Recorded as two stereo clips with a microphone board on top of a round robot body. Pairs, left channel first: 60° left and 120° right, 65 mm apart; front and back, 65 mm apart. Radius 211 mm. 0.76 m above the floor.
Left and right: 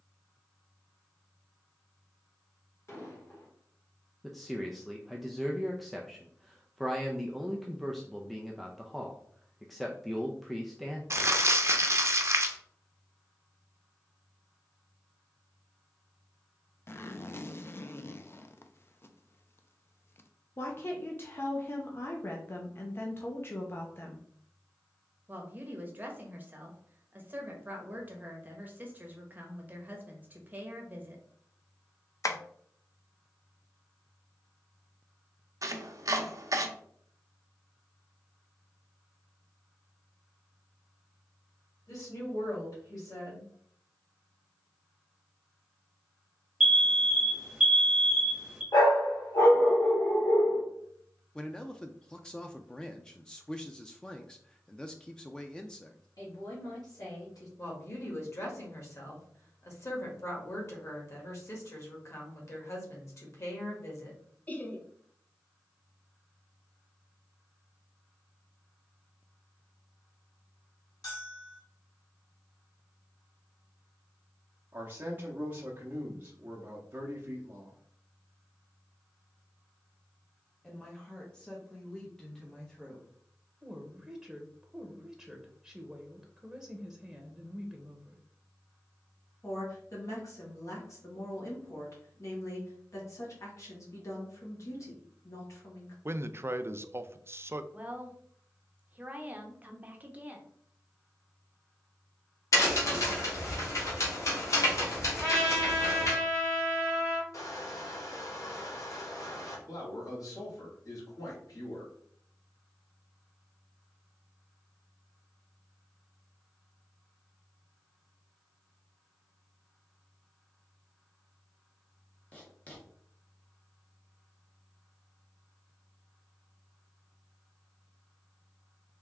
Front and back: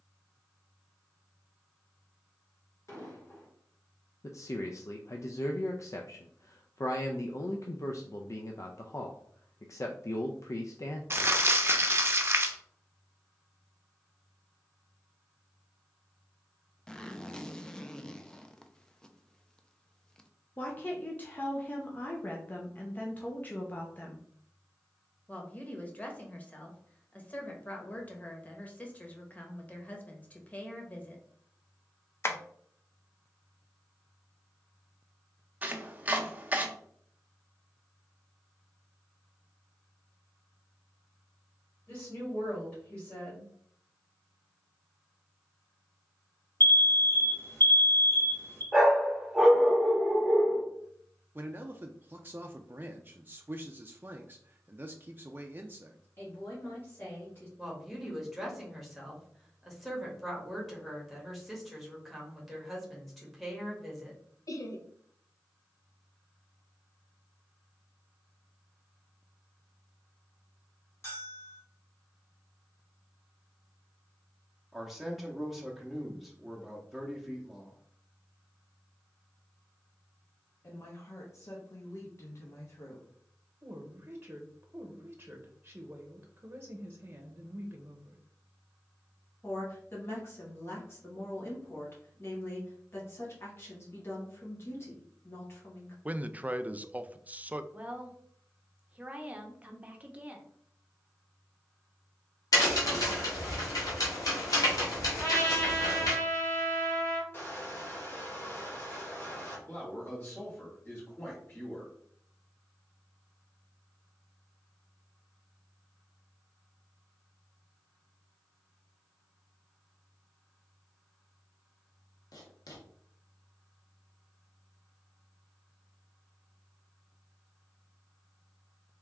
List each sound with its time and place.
2.9 s an explosion: 25° left, 2 m
4.2 s a man speaking: 30° right, 0.6 m
11.1 s crumpling: 140° right, 0.8 m
16.9 s a zipper: 70° left, 0.7 m
20.6 s a woman speaking: 45° left, 0.9 m
25.3 s a woman speaking: 60° right, 1.2 m
32.2 s tapping: 40° left, 0.6 m
35.6 s chopping: 120° right, 0.8 m
41.9 s a woman speaking: 60° left, 2.5 m
46.6 s an alarm: 30° right, 2.0 m
48.7 s a dog barking: 85° left, 1.8 m
51.4 s a man speaking: 135° left, 0.6 m
56.2 s a woman speaking: 50° left, 2 m
57.6 s a woman speaking: 90° left, 1.9 m
64.5 s laughter: straight ahead, 0.8 m
71.0 s a bell: 40° left, 2.5 m
74.7 s a man speaking: 95° right, 1.1 m
80.6 s a woman speaking: 15° right, 1.2 m
83.6 s a woman speaking: 160° left, 1.1 m
89.4 s a woman speaking: 40° left, 1.9 m
96.0 s a man speaking: 125° right, 0.5 m
97.7 s a woman speaking: 145° right, 1.0 m
102.5 s a crack: 25° left, 1.3 m
105.1 s a trumpet: 30° left, 2.5 m
107.3 s crushing: 45° left, 1.6 m
109.7 s a man speaking: 55° left, 2.5 m
122.3 s writing: 5° right, 1.2 m